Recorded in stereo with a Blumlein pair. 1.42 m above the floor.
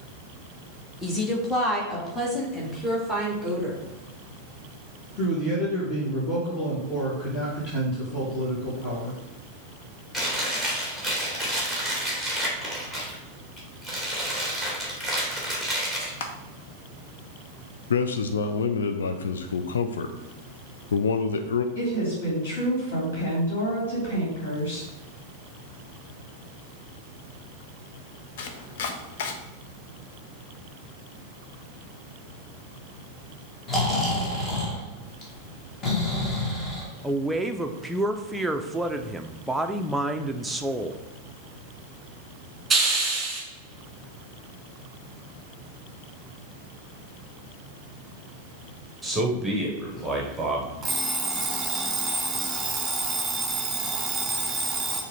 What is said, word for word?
Easy to apply, a pleasant and purifying odor. True, the editor being revocable and poor could not pretend to full political power. Dress is not limited by physical comfort. For one of the early It has been true from Pandora to Pankhurst. A wave of pure fear flooded him, body, mind, and soul. So be it, replied Bob.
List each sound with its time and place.
1.0 s a woman speaking: 20° left, 1.9 m; by 3.8 s 15° left, 3.5 m
5.2 s a man speaking: 30° left, 3 m
10.1 s chewing: 10° left, 2.5 m
16.2 s crushing: 50° left, 1.0 m
17.9 s a man speaking: 65° left, 0.5 m
21.8 s a woman speaking: 50° left, 3 m
28.4 s chopping: 50° left, 0.8 m
33.7 s snoring: 25° left, 2 m
37.0 s a woman speaking: 5° right, 0.6 m
42.7 s a hiss: 10° right, 2.5 m
49.0 s a man speaking: 5° right, 1.6 m
50.8 s an alarm clock: 15° right, 1.8 m